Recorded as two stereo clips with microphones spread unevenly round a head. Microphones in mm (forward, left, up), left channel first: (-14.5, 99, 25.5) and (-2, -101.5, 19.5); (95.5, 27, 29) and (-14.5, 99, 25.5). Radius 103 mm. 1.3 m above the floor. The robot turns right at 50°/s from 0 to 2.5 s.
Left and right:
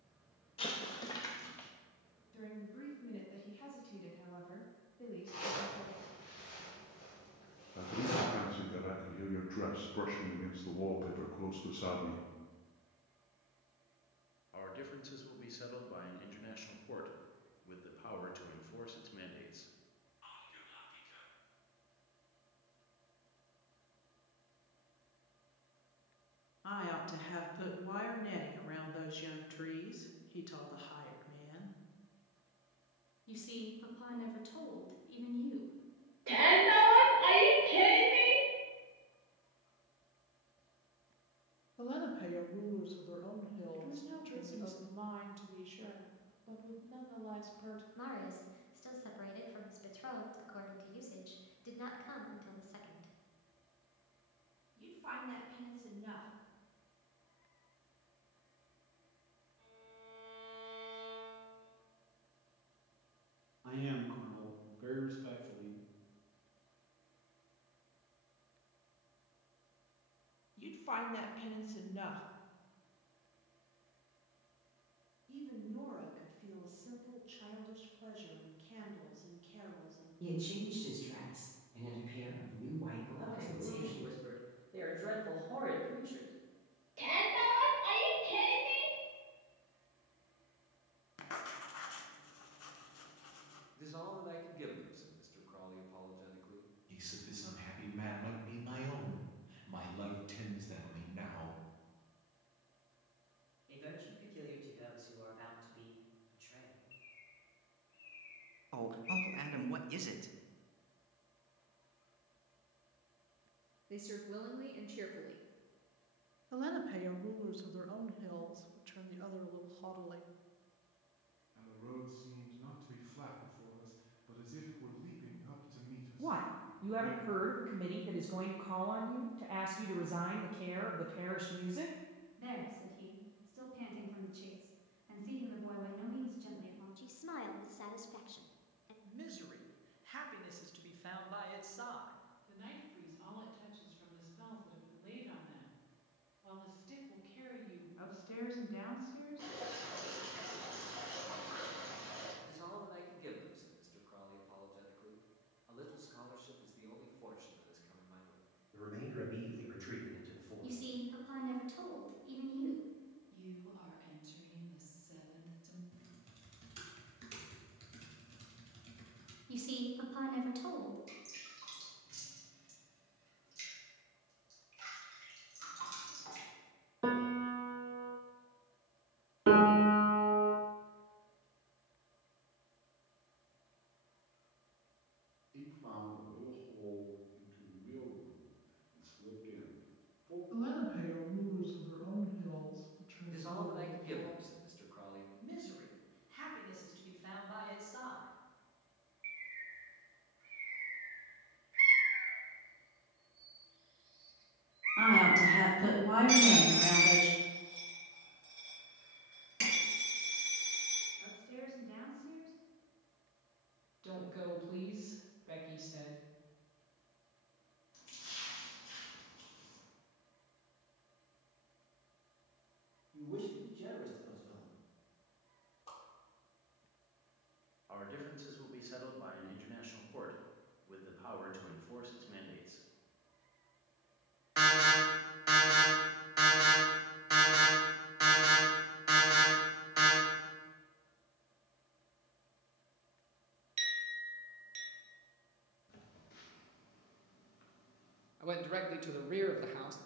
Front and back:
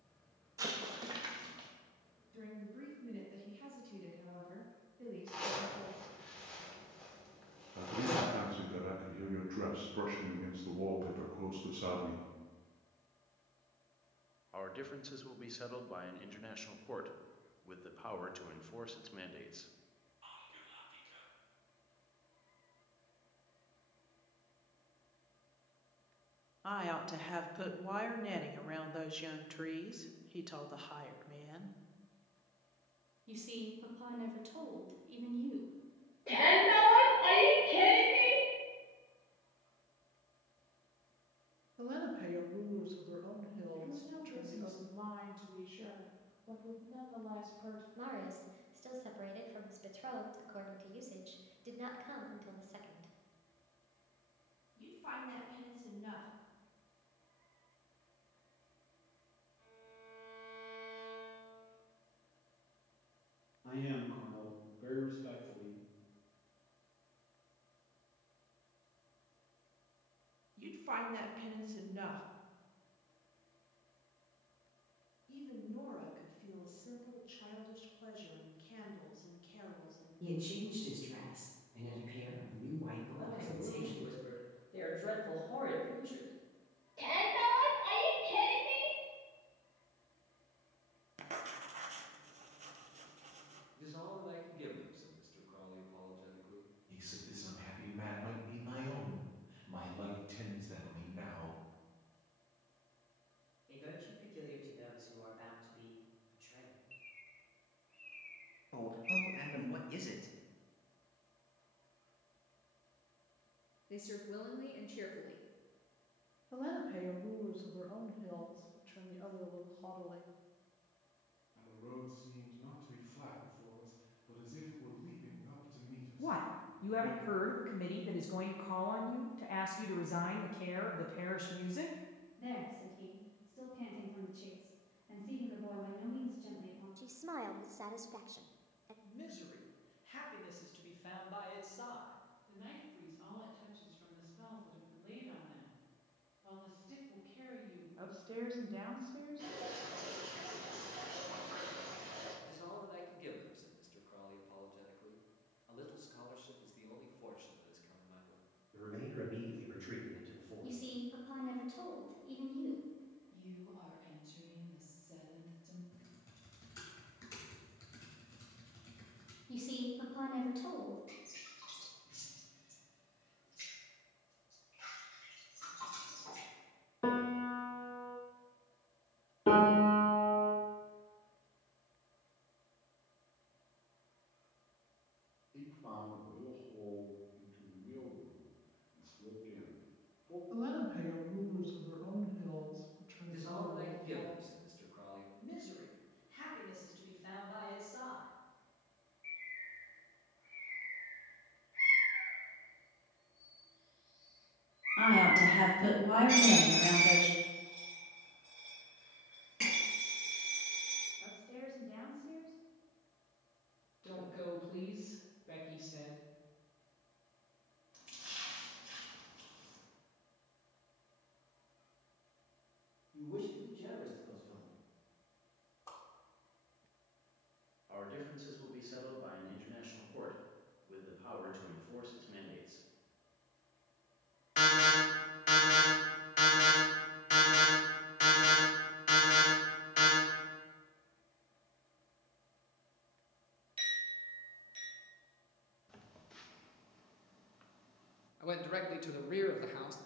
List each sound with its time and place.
0.6 s an explosion: 110° left, 0.6 m; by 1.7 s 165° left, 0.6 m
2.3 s a woman speaking: 150° left, 2.5 m; by 6.2 s 160° left, 2.5 m
5.3 s a zipper: 45° left, 1.5 m
7.8 s a man speaking: 145° left, 0.7 m
14.5 s a man speaking: 55° left, 0.8 m
20.2 s whispering: 105° left, 1.2 m
26.6 s a woman speaking: 60° left, 0.9 m
33.3 s a woman speaking: 120° left, 1.1 m
36.3 s a shout: 115° right, 3 m
41.8 s a woman speaking: 160° left, 0.9 m
43.7 s a woman speaking: 145° right, 1.2 m
48.0 s a woman speaking: 110° left, 1.2 m
54.8 s a woman speaking: 25° right, 2.5 m
59.6 s a violin: 150° right, 3 m
63.6 s a man speaking: 85° right, 1.7 m
70.6 s a woman speaking: 155° left, 0.8 m
75.3 s a woman speaking: 30° right, 1.4 m
80.2 s a woman speaking: 150° right, 1.7 m
83.2 s a man speaking: 15° right, 1.5 m
87.0 s a shout: 145° right, 3 m
91.2 s writing: 110° left, 0.6 m
93.8 s a man speaking: 160° right, 1.2 m
96.9 s a man speaking: 135° right, 1.7 m
103.7 s a man speaking: 125° right, 3 m
106.9 s a bird: 55° left, 0.5 m
108.7 s a man speaking: 80° right, 0.6 m
113.9 s a woman speaking: 40° right, 0.5 m
116.5 s a woman speaking: 115° right, 0.7 m
121.5 s a man speaking: 85° right, 1.0 m
126.2 s a woman speaking: 20° right, 0.6 m
132.4 s a woman speaking: 90° right, 2 m
137.0 s a woman speaking: 80° left, 0.6 m
139.0 s a man speaking: 75° right, 0.9 m
142.5 s a woman speaking: 135° right, 2.5 m
148.0 s a woman speaking: 90° left, 1.3 m
149.4 s dripping: 165° right, 1.5 m
152.4 s a man speaking: 10° right, 1.3 m
158.7 s a man speaking: 160° right, 3 m
160.6 s a woman speaking: 120° right, 2 m
163.3 s a woman speaking: 105° right, 2 m
165.9 s typing on a keyboard: 65° right, 1.2 m
169.5 s a woman speaking: 100° right, 1.3 m
171.1 s dripping: 130° right, 2.5 m
177.0 s a piano: 35° right, 0.6 m
179.5 s a piano: 75° right, 1.1 m
185.5 s a man speaking: 115° right, 3 m
190.5 s a woman speaking: 75° left, 3 m
193.3 s a man speaking: 170° right, 1.6 m
195.3 s a man speaking: 65° right, 1.8 m
199.2 s a bird: 110° right, 1.1 m
205.0 s a woman speaking: 15° right, 2.5 m
206.3 s a dropped coin: 125° right, 3 m
211.2 s a woman speaking: 120° right, 3 m
214.0 s a woman speaking: 80° right, 1.6 m
217.9 s a splash: 70° left, 2.5 m
223.1 s a man speaking: 55° right, 1.9 m
225.9 s a whoosh: 35° left, 1.6 m
227.9 s a man speaking: 165° right, 1.4 m
234.6 s an alarm: 10° right, 2.5 m
243.8 s a clink: 145° right, 0.9 m
245.9 s a phone buzzing: 50° left, 0.9 m
248.4 s a man speaking: 30° right, 0.7 m